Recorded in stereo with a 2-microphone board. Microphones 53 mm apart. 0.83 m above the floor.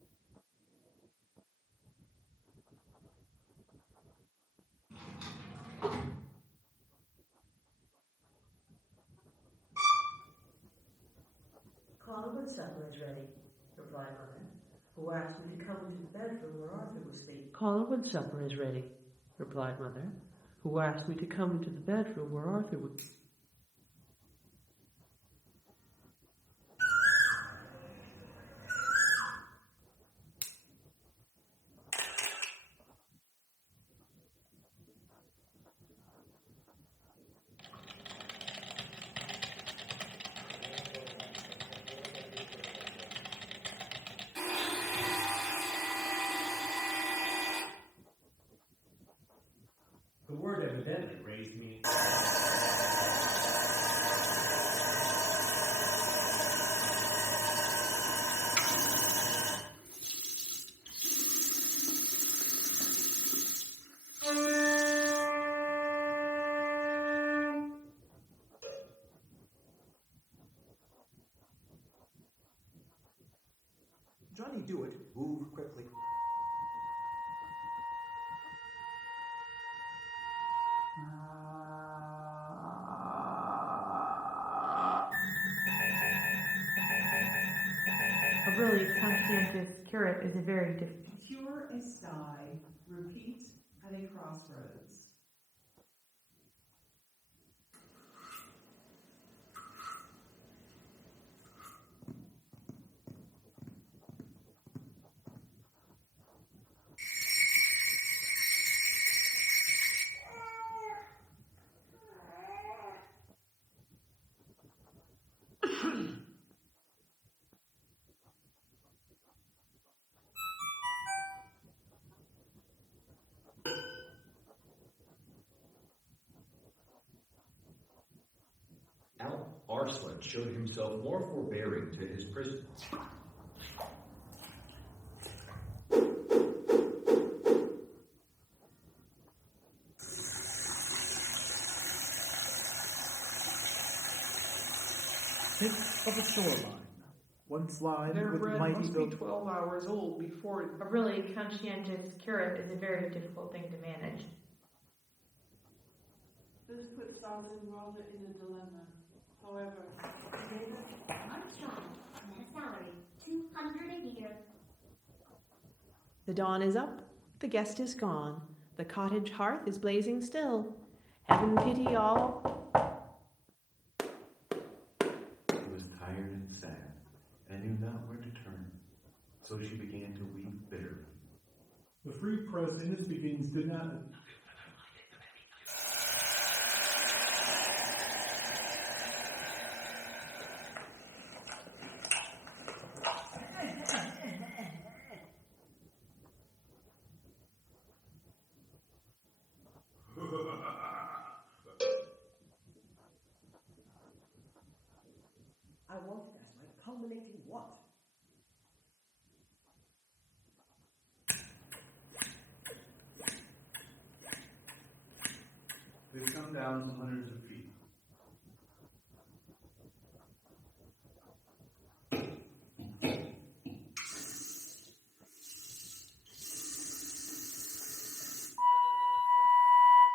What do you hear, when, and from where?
4.9 s a drawer: 15° right (ahead or behind), 4 m
9.8 s a violin: 70° right (ahead or behind), 1.0 m
12.0 s a woman speaking: 70° left (ahead or behind), 3 m
17.5 s a woman speaking: 25° right (ahead or behind), 0.7 m
23.0 s scissors: 30° right (ahead or behind), 2.5 m
26.8 s a bird: 85° left, 2.5 m
30.4 s scissors: 25° left (ahead or behind), 0.9 m
31.9 s a camera shutter: 55° left (ahead or behind), 0.8 m
37.6 s typing on a keyboard: 20° right (ahead or behind), 0.7 m
44.4 s a blender: centre (ahead or behind), 4.5 m
50.3 s a man speaking: 85° left, 3 m
51.8 s sawing: 70° left (ahead or behind), 1.5 m
58.6 s a running tap: 20° right (ahead or behind), 0.9 m
64.2 s a flute: 35° right (ahead or behind), 2 m
68.6 s a cowbell: 50° right (ahead or behind), 1.9 m
74.3 s a man speaking: 65° right (ahead or behind), 1.0 m
75.9 s a flute: 20° right (ahead or behind), 4 m
81.0 s frying: 10° right (ahead or behind), 1.6 m
85.1 s an alarm: 35° left (ahead or behind), 2 m
88.5 s a woman speaking: 35° right (ahead or behind), 0.7 m
91.0 s a woman speaking: 75° left (ahead or behind), 2.5 m
97.7 s cutlery clinking: 15° right (ahead or behind), 4 m
102.0 s tapping: 75° left (ahead or behind), 0.6 m
107.0 s a bell: centre (ahead or behind), 4.5 m
110.1 s a cat meowing: 80° left, 4 m
115.6 s a cough: 15° left (ahead or behind), 0.7 m
120.3 s a ringtone: 45° right (ahead or behind), 1.8 m
123.7 s a piano: 30° left (ahead or behind), 1.6 m
129.2 s a man speaking: 20° right (ahead or behind), 3 m
132.6 s footsteps: 10° right (ahead or behind), 1.8 m; by 135.8 s 60° right (ahead or behind), 1.5 m
135.9 s a whoosh: centre (ahead or behind), 1.8 m
140.0 s a running tap: 55° left (ahead or behind), 0.7 m
145.6 s a man speaking: 55° right (ahead or behind), 0.7 m
148.1 s a woman speaking: 20° right (ahead or behind), 1.0 m
150.8 s a woman speaking: 15° right (ahead or behind), 1.4 m
156.7 s a woman speaking: 30° left (ahead or behind), 2 m
159.9 s running footsteps: 60° left (ahead or behind), 1.7 m; by 162.2 s 5° left (ahead or behind), 1.3 m
161.2 s a woman speaking: 15° right (ahead or behind), 3 m
166.3 s a woman speaking: 5° left (ahead or behind), 0.5 m
171.3 s knocking: 10° right (ahead or behind), 0.5 m
174.0 s a clap: 5° right (ahead or behind), 0.7 m
175.6 s a man speaking: 25° right (ahead or behind), 3 m
182.0 s a man speaking: 55° left (ahead or behind), 2.5 m
184.1 s whispering: 25° left (ahead or behind), 1.9 m
185.7 s a hiss: 30° left (ahead or behind), 4 m
190.4 s chewing: 60° left (ahead or behind), 1.0 m
193.4 s laughter: 30° right (ahead or behind), 1.2 m
199.9 s laughter: 20° right (ahead or behind), 2.5 m
201.8 s a cowbell: 20° right (ahead or behind), 0.9 m
205.9 s a man speaking: 55° left (ahead or behind), 0.9 m
211.3 s scissors: 40° left (ahead or behind), 0.6 m
216.1 s a man speaking: 65° left (ahead or behind), 3 m
222.1 s ticking: 55° left (ahead or behind), 2.0 m
224.0 s a running tap: 10° right (ahead or behind), 2.5 m
228.6 s a flute: 35° right (ahead or behind), 1.3 m